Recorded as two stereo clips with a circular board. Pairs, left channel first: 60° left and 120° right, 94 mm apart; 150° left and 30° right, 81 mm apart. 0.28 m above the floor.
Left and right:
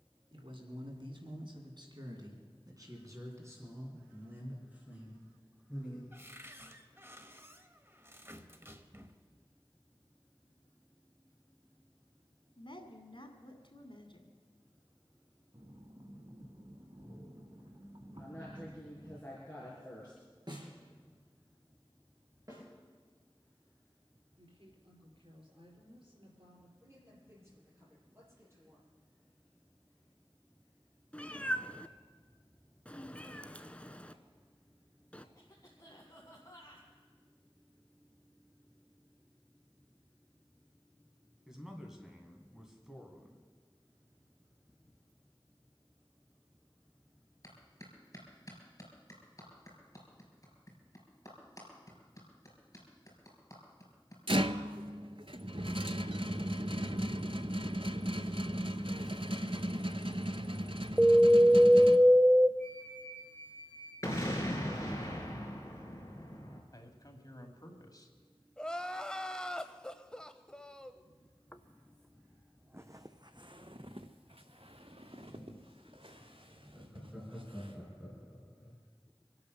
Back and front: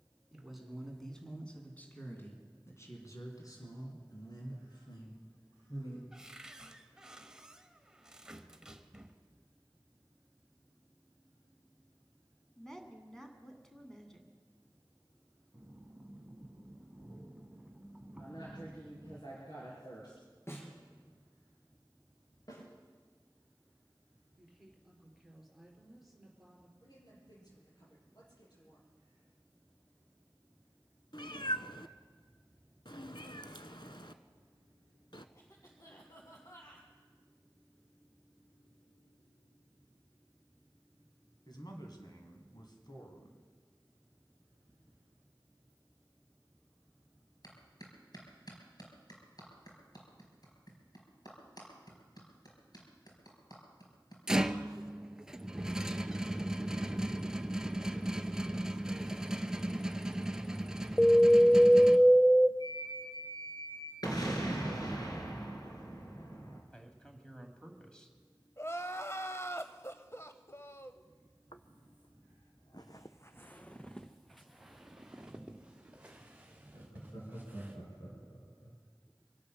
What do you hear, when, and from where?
0.3 s a man speaking: 115° right, 3.5 m; by 6.0 s 160° left, 5 m
6.1 s a cupboard door: 105° right, 1.1 m
12.6 s a woman speaking: 65° left, 2.5 m
15.5 s breathing: 115° right, 1.9 m
18.2 s a woman speaking: 135° left, 4.5 m
20.5 s a snare drum: 155° right, 4 m
22.5 s a snare drum: 175° right, 8.5 m
24.4 s a woman speaking: 120° right, 4.5 m
26.8 s a woman speaking: straight behind, 6.5 m
31.1 s a cat meowing: 135° left, 0.8 m
35.4 s a cough: 110° left, 1.9 m
41.5 s a man speaking: 155° left, 2.5 m
47.4 s a clap: 115° left, 4.5 m
54.3 s a rattle: 115° right, 0.7 m
61.0 s an alarm: 170° right, 0.6 m
62.6 s a flute: 140° left, 3 m
64.0 s an explosion: 115° left, 3.5 m
66.7 s a man speaking: 70° left, 2 m
68.6 s crying: 135° left, 0.8 m
71.5 s footsteps: 130° left, 1.4 m; by 77.7 s 100° right, 4 m
76.7 s laughter: 155° left, 4 m